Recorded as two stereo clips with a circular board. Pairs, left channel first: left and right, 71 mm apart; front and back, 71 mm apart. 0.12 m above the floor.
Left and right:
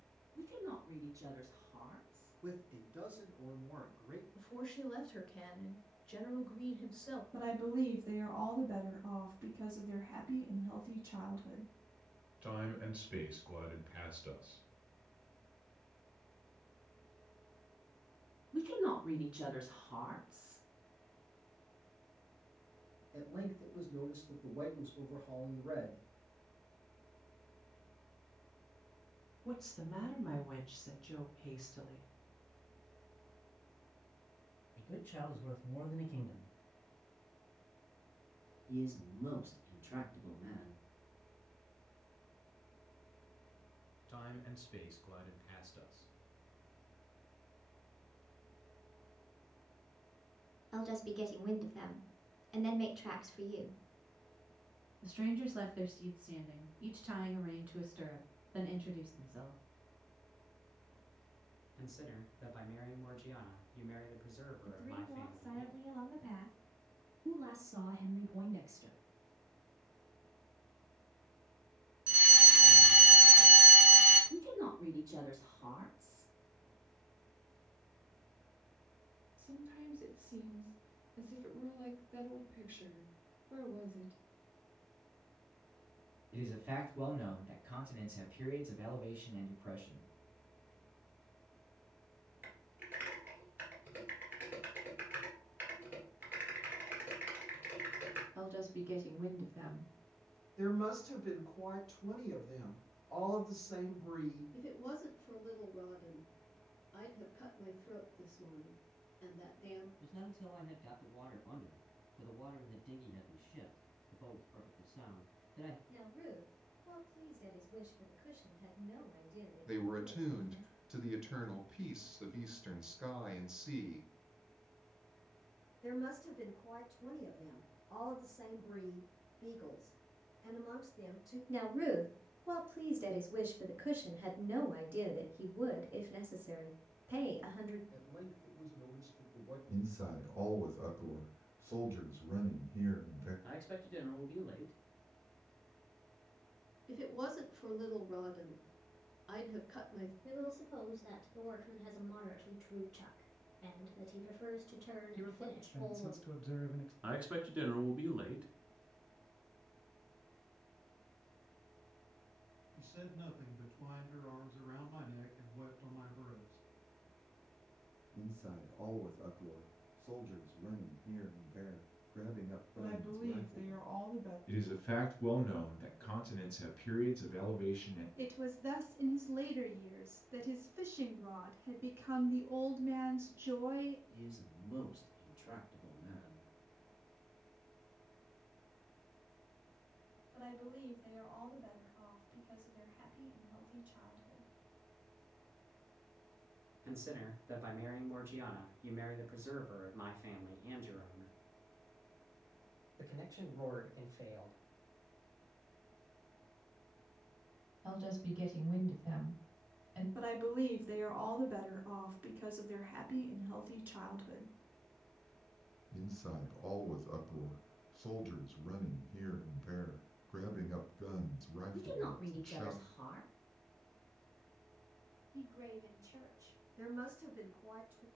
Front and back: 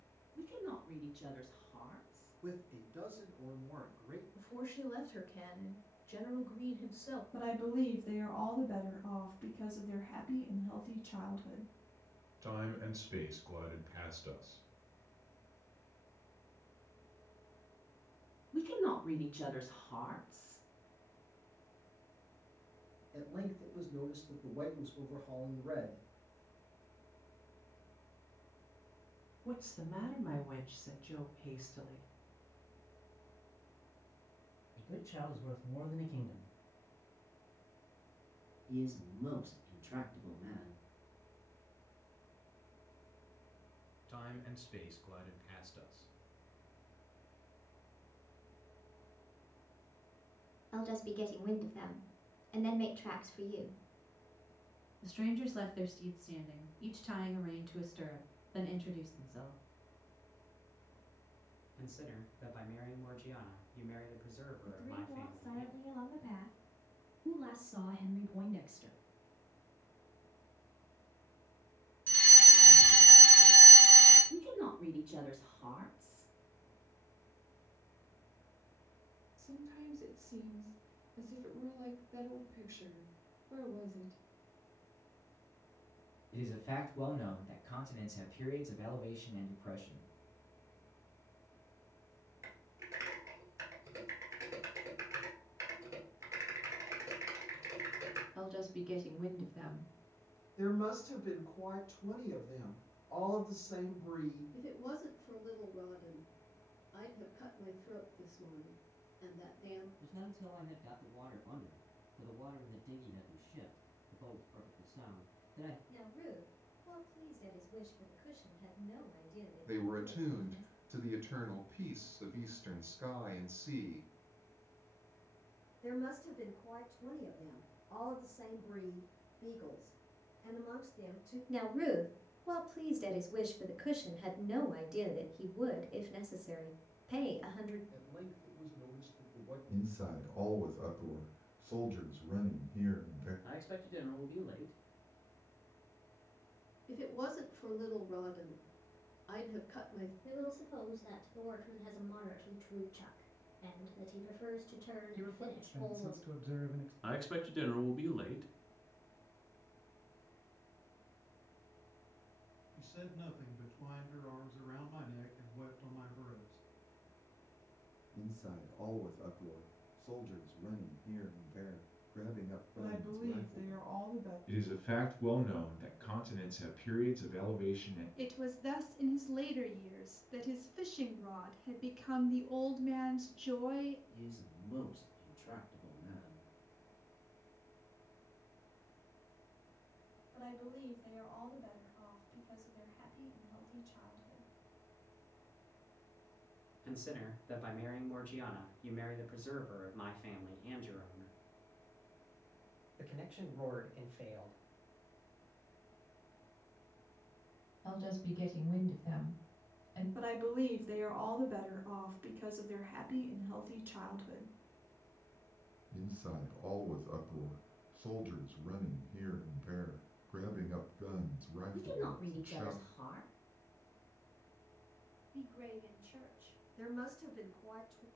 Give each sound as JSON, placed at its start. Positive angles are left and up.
{"t": 0.3, "sound": "a woman speaking", "azimuth_deg": -120, "distance_m": 2.5}
{"t": 2.4, "sound": "a man speaking", "azimuth_deg": -140, "distance_m": 1.2}
{"t": 4.3, "sound": "a woman speaking", "azimuth_deg": 20, "distance_m": 1.3}
{"t": 7.3, "sound": "a woman speaking", "azimuth_deg": -40, "distance_m": 1.8}
{"t": 12.4, "sound": "a man speaking", "azimuth_deg": -160, "distance_m": 1.8}
{"t": 18.5, "sound": "a woman speaking", "azimuth_deg": -30, "distance_m": 1.2}
{"t": 23.1, "sound": "a man speaking", "azimuth_deg": -115, "distance_m": 1.9}
{"t": 29.4, "sound": "a woman speaking", "azimuth_deg": 15, "distance_m": 1.1}
{"t": 34.8, "sound": "a man speaking", "azimuth_deg": 25, "distance_m": 3.0}
{"t": 38.7, "sound": "a man speaking", "azimuth_deg": -135, "distance_m": 1.8}
{"t": 44.1, "sound": "a man speaking", "azimuth_deg": 40, "distance_m": 1.1}
{"t": 50.7, "sound": "a woman speaking", "azimuth_deg": -5, "distance_m": 1.3}
{"t": 55.0, "sound": "a woman speaking", "azimuth_deg": -85, "distance_m": 1.1}
{"t": 61.8, "sound": "a man speaking", "azimuth_deg": 5, "distance_m": 1.9}
{"t": 64.6, "sound": "a woman speaking", "azimuth_deg": -5, "distance_m": 3.0}
{"t": 67.2, "sound": "a woman speaking", "azimuth_deg": -110, "distance_m": 2.0}
{"t": 72.1, "sound": "a fire alarm", "azimuth_deg": -35, "distance_m": 2.5}
{"t": 74.3, "sound": "a woman speaking", "azimuth_deg": -110, "distance_m": 2.0}
{"t": 79.4, "sound": "a woman speaking", "azimuth_deg": -150, "distance_m": 1.8}
{"t": 86.3, "sound": "a man speaking", "azimuth_deg": -25, "distance_m": 3.0}
{"t": 92.4, "sound": "typing on a keyboard", "azimuth_deg": -145, "distance_m": 1.8}
{"t": 98.3, "sound": "a woman speaking", "azimuth_deg": -105, "distance_m": 1.5}
{"t": 100.6, "sound": "a woman speaking", "azimuth_deg": 5, "distance_m": 3.0}
{"t": 104.5, "sound": "a woman speaking", "azimuth_deg": 20, "distance_m": 2.5}
{"t": 110.0, "sound": "a man speaking", "azimuth_deg": -170, "distance_m": 2.5}
{"t": 115.9, "sound": "a woman speaking", "azimuth_deg": -25, "distance_m": 3.0}
{"t": 119.7, "sound": "a man speaking", "azimuth_deg": -165, "distance_m": 1.2}
{"t": 125.8, "sound": "a woman speaking", "azimuth_deg": 0, "distance_m": 2.5}
{"t": 131.5, "sound": "a woman speaking", "azimuth_deg": -100, "distance_m": 1.4}
{"t": 137.9, "sound": "a man speaking", "azimuth_deg": -105, "distance_m": 2.5}
{"t": 139.7, "sound": "a man speaking", "azimuth_deg": -130, "distance_m": 2.5}
{"t": 143.4, "sound": "a man speaking", "azimuth_deg": 15, "distance_m": 2.5}
{"t": 146.9, "sound": "a woman speaking", "azimuth_deg": -10, "distance_m": 1.4}
{"t": 150.2, "sound": "a woman speaking", "azimuth_deg": 0, "distance_m": 2.5}
{"t": 155.2, "sound": "a man speaking", "azimuth_deg": 165, "distance_m": 1.2}
{"t": 157.0, "sound": "a man speaking", "azimuth_deg": -70, "distance_m": 1.1}
{"t": 162.7, "sound": "a man speaking", "azimuth_deg": -40, "distance_m": 2.5}
{"t": 168.1, "sound": "a man speaking", "azimuth_deg": -40, "distance_m": 2.0}
{"t": 172.8, "sound": "a woman speaking", "azimuth_deg": -165, "distance_m": 1.4}
{"t": 174.5, "sound": "a man speaking", "azimuth_deg": 30, "distance_m": 1.8}
{"t": 178.2, "sound": "a woman speaking", "azimuth_deg": -90, "distance_m": 1.2}
{"t": 184.1, "sound": "a man speaking", "azimuth_deg": -20, "distance_m": 2.5}
{"t": 190.3, "sound": "a woman speaking", "azimuth_deg": -20, "distance_m": 3.5}
{"t": 196.8, "sound": "a man speaking", "azimuth_deg": -55, "distance_m": 1.9}
{"t": 203.0, "sound": "a man speaking", "azimuth_deg": -105, "distance_m": 2.0}
{"t": 207.8, "sound": "a woman speaking", "azimuth_deg": -20, "distance_m": 3.5}
{"t": 210.2, "sound": "a woman speaking", "azimuth_deg": -135, "distance_m": 1.5}
{"t": 215.9, "sound": "a man speaking", "azimuth_deg": 170, "distance_m": 1.1}
{"t": 221.7, "sound": "a woman speaking", "azimuth_deg": 10, "distance_m": 1.9}
{"t": 225.3, "sound": "a woman speaking", "azimuth_deg": -120, "distance_m": 2.5}
{"t": 226.8, "sound": "a woman speaking", "azimuth_deg": -80, "distance_m": 1.2}